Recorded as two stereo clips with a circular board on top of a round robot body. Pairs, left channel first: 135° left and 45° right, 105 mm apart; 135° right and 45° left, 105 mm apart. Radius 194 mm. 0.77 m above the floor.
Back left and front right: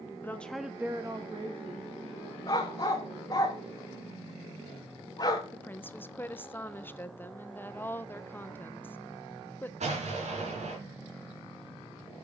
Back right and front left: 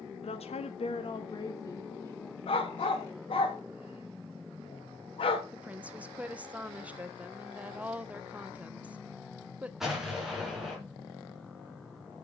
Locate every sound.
0.2 s a woman speaking: 155° right, 1.3 m; by 3.5 s 55° right, 3.5 m
2.5 s a dog barking: 170° right, 1.3 m
5.5 s a woman speaking: 100° left, 0.9 m
9.8 s an explosion: 40° right, 4 m